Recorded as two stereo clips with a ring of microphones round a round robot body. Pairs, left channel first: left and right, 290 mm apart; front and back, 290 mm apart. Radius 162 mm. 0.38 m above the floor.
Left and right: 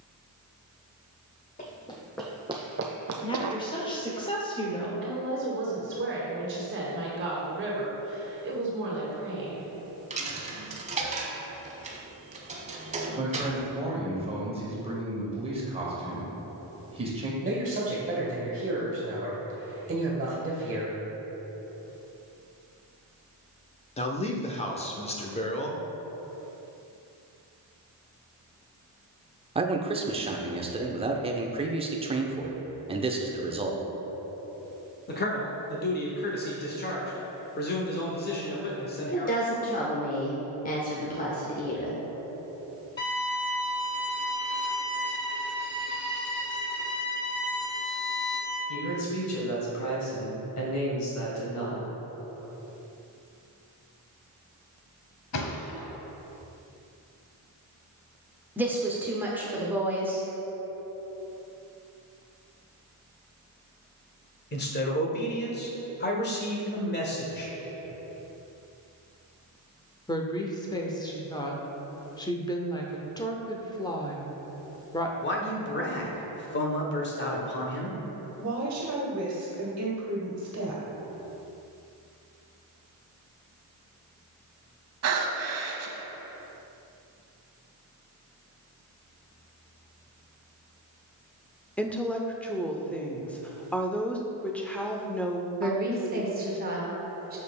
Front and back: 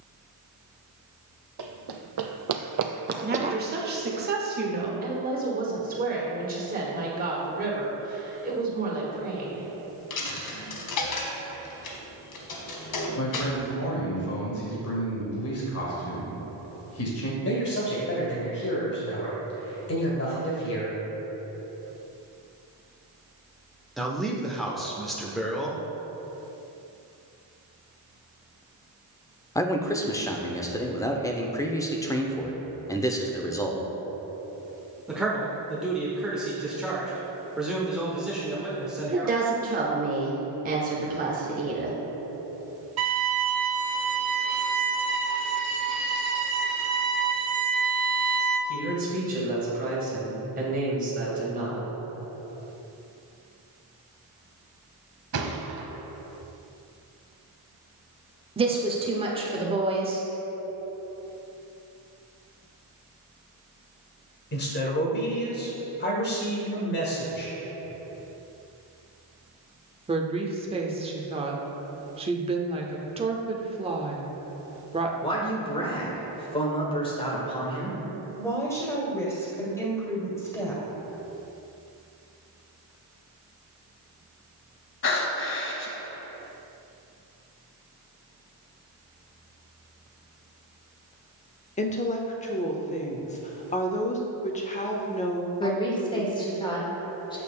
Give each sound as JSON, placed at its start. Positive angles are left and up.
{"t": 1.6, "sound": "running footsteps", "azimuth_deg": 160, "distance_m": 0.9}
{"t": 3.2, "sound": "a woman speaking", "azimuth_deg": 155, "distance_m": 1.2}
{"t": 5.0, "sound": "a woman speaking", "azimuth_deg": -125, "distance_m": 2.0}
{"t": 10.1, "sound": "a dropped coin", "azimuth_deg": -20, "distance_m": 1.3}
{"t": 13.2, "sound": "a man speaking", "azimuth_deg": -25, "distance_m": 2.0}
{"t": 17.4, "sound": "a man speaking", "azimuth_deg": -35, "distance_m": 2.0}
{"t": 24.0, "sound": "a man speaking", "azimuth_deg": 90, "distance_m": 0.8}
{"t": 29.6, "sound": "a man speaking", "azimuth_deg": -60, "distance_m": 0.8}
{"t": 35.1, "sound": "a man speaking", "azimuth_deg": 95, "distance_m": 1.2}
{"t": 39.1, "sound": "a woman speaking", "azimuth_deg": 135, "distance_m": 0.9}
{"t": 43.0, "sound": "a violin", "azimuth_deg": 150, "distance_m": 0.8}
{"t": 48.7, "sound": "a man speaking", "azimuth_deg": 120, "distance_m": 2.0}
{"t": 55.3, "sound": "a thud", "azimuth_deg": 130, "distance_m": 1.1}
{"t": 58.6, "sound": "a woman speaking", "azimuth_deg": -160, "distance_m": 1.1}
{"t": 64.5, "sound": "a man speaking", "azimuth_deg": 45, "distance_m": 1.5}
{"t": 70.1, "sound": "a woman speaking", "azimuth_deg": 145, "distance_m": 0.8}
{"t": 75.2, "sound": "a man speaking", "azimuth_deg": 65, "distance_m": 1.3}
{"t": 78.4, "sound": "a woman speaking", "azimuth_deg": -80, "distance_m": 1.9}
{"t": 85.0, "sound": "breathing", "azimuth_deg": -50, "distance_m": 1.1}
{"t": 91.8, "sound": "a woman speaking", "azimuth_deg": 10, "distance_m": 0.8}
{"t": 95.6, "sound": "a woman speaking", "azimuth_deg": -60, "distance_m": 1.6}